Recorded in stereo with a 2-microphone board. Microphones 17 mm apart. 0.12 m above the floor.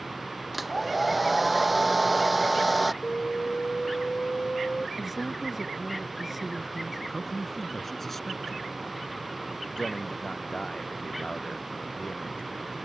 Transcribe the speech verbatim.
Examples of how concealing things. How can you think I should suspect you? Jennings did not die a day later.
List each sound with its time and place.
0.5 s a hair dryer: 5° right (ahead or behind)
3.0 s an alarm: 55° left (ahead or behind)
5.0 s a woman speaking: 5° right (ahead or behind)
7.1 s a man speaking: 15° left (ahead or behind)
9.7 s a man speaking: 55° left (ahead or behind)